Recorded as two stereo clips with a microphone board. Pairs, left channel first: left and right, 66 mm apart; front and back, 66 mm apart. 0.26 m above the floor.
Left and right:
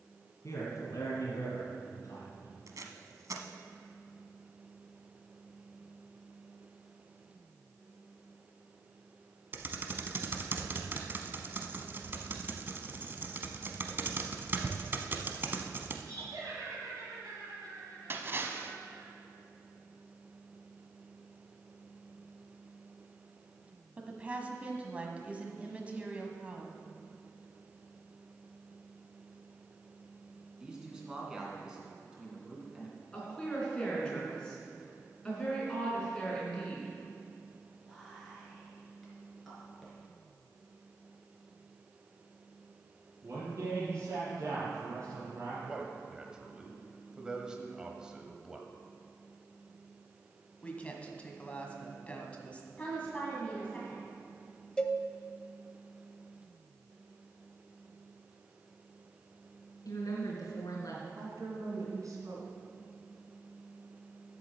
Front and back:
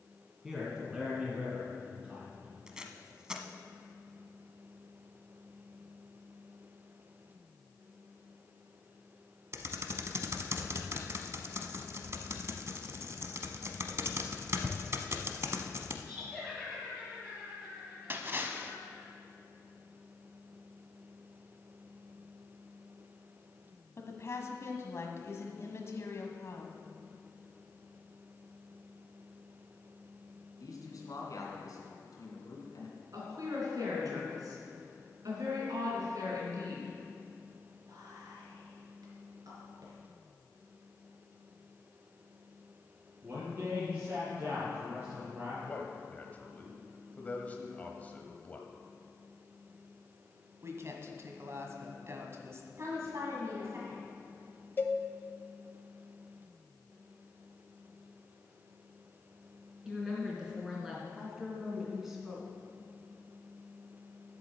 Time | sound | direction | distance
0.4 | a man speaking | 95° left | 1.8 m
2.7 | tape being pulled | 100° right | 0.9 m
9.5 | typing on a keyboard | 140° right | 0.8 m
16.1 | laughter | 100° right | 3.5 m
18.1 | a splash | 130° right | 0.8 m
24.0 | a woman speaking | 25° right | 1.4 m
30.6 | a man speaking | 15° right | 2.5 m
33.1 | a woman speaking | 165° left | 3.5 m
37.8 | whispering | straight behind | 4.5 m
43.2 | a man speaking | 110° right | 3.5 m
45.7 | a man speaking | 30° right | 1.2 m
50.6 | a woman speaking | 155° left | 1.5 m
52.8 | a woman speaking | 155° left | 2 m
54.8 | a cowbell | 20° left | 0.6 m
59.9 | a woman speaking | 100° left | 3.5 m
61.2 | a woman speaking | 95° right | 2.5 m